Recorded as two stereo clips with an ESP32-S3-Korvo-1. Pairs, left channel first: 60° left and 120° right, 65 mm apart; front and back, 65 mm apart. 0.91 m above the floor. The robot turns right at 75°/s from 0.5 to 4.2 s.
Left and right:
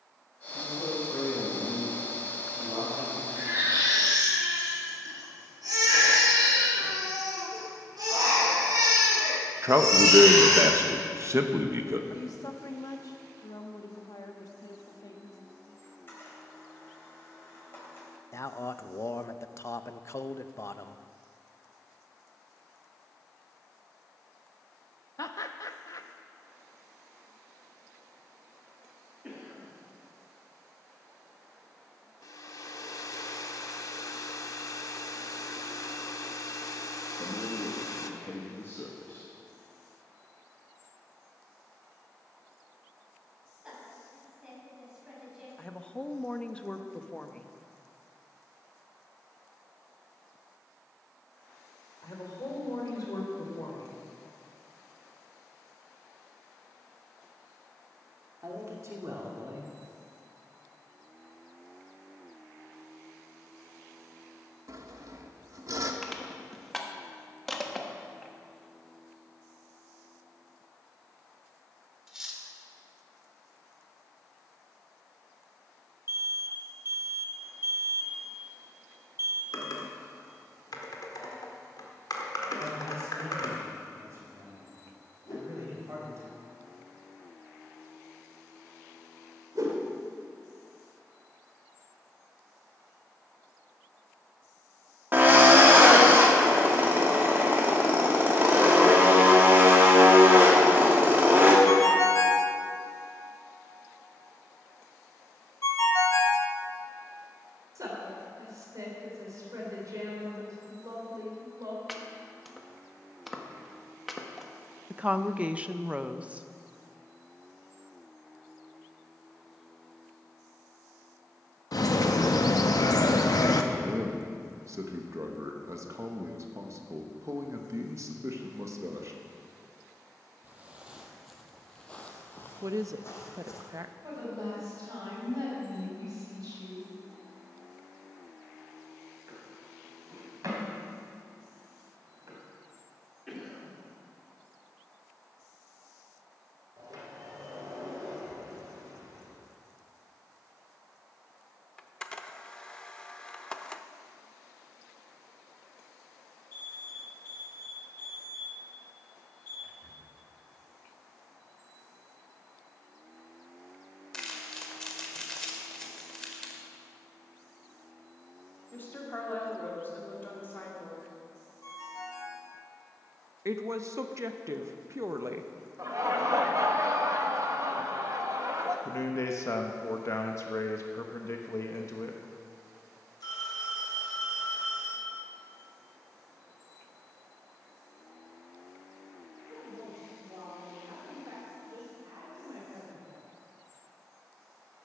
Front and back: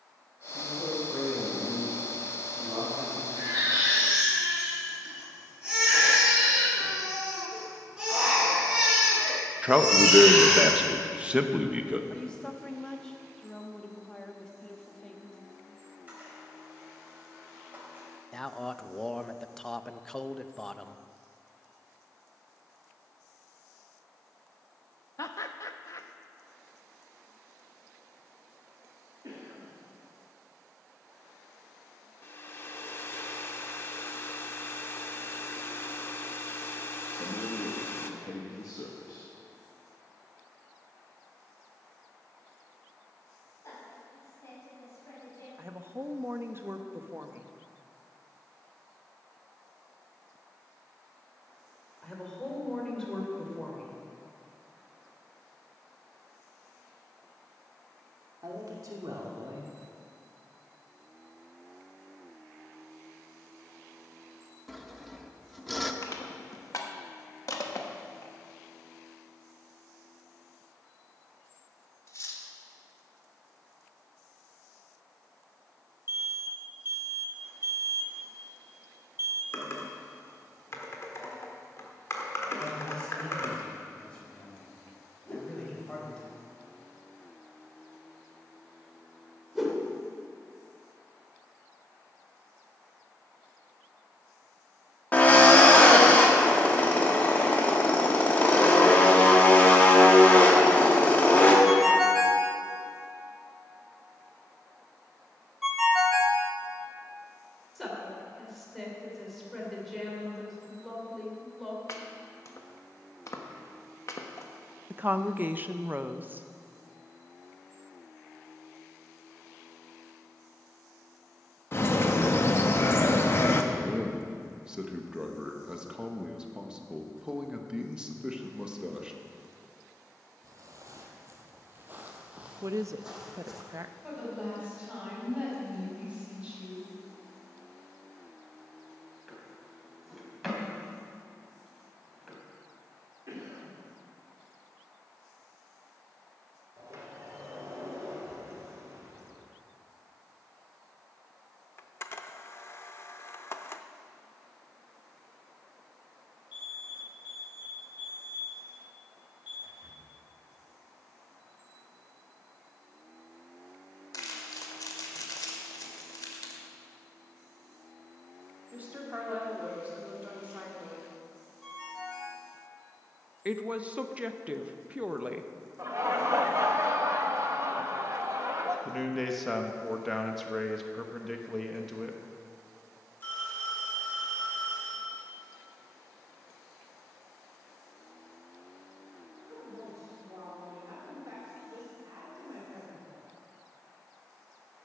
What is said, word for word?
Nunca foi um, um laço afetivo. Trout were there in the basket simply because. Are you suffering much? Rome would inquire with pitiful faintness. Thou art warm at the top and cold at bottom. Pay for the service. I have a whole morning's work before me. I have a whole morning's work before me. I like it too well, boy. I really can hardly. Supper as thick as I spread the jam on those lovely, lovely. The congregation rose. Well, said Hoopdriver as calmly as possible, pulling at the insufficient mustache. What is it, Petitcrack? For the last time, let me beseech you. Mister Carlyle rose and looked on the sideboard. It was subjective, purely. The noonday sun poured down its rays perpendicularly into it. I won't swallow it up. In fact, just add to my present.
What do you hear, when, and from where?
0.5 s a man speaking: 15° left, 6 m; by 3.2 s 140° right, 6 m
3.4 s a baby crying: 165° right, 6 m; by 10.6 s 100° right, 6 m
9.6 s a man speaking: 115° right, 0.9 m
12.1 s a woman speaking: 75° left, 1.2 m
15.8 s a camera shutter: 115° left, 3.5 m
18.3 s a man speaking: 80° left, 0.5 m
25.2 s laughter: 30° left, 0.8 m
29.2 s a cough: 155° left, 2.5 m
32.2 s a hair dryer: 45° left, 0.7 m
37.1 s a man speaking: 10° left, 1.2 m
43.6 s a woman speaking: 45° right, 5.5 m
45.6 s a woman speaking: 130° left, 0.8 m
52.0 s a woman speaking: 80° left, 2.5 m
58.4 s a man speaking: 160° right, 2.5 m
64.7 s sawing: 90° right, 0.9 m
66.0 s crushing: 25° right, 1.1 m
72.1 s cutlery clinking: 40° right, 1.6 m
76.1 s an alarm: 150° right, 1.0 m
79.5 s typing on a keyboard: 45° left, 1.6 m
82.6 s a man speaking: 75° right, 4 m
85.2 s a whoosh: 70° left, 4.5 m
89.5 s a whoosh: 95° right, 2 m
95.1 s a drill: 65° right, 1.6 m
101.7 s a ringtone: 95° left, 1.5 m
107.8 s a woman speaking: 90° right, 4 m
111.9 s chopping: 30° right, 1.2 m
114.9 s a woman speaking: 170° right, 0.5 m
121.7 s a bird: 50° left, 0.8 m
123.7 s a man speaking: 110° right, 1.3 m
130.4 s footsteps: 175° right, 1.5 m; by 133.6 s 95° left, 2 m
132.6 s a woman speaking: 150° right, 0.6 m
134.0 s a woman speaking: 110° right, 6 m
139.3 s a drawer: 90° right, 3 m
143.3 s a cough: 145° left, 3.5 m
146.8 s a sliding door: 140° right, 2.5 m
151.8 s a camera shutter: 10° right, 0.6 m
156.5 s an alarm: 115° left, 5.5 m
159.6 s whispering: 170° left, 2 m
164.1 s crumpling: 20° right, 1.8 m
168.7 s a woman speaking: 115° left, 2.5 m
171.6 s a ringtone: 80° left, 3.5 m
173.4 s a woman speaking: 120° right, 0.7 m
175.8 s laughter: 150° right, 1.2 m
178.8 s a man speaking: 90° left, 1.0 m
183.2 s a phone ringing: 60° left, 6 m
189.3 s a woman speaking: 145° right, 3.5 m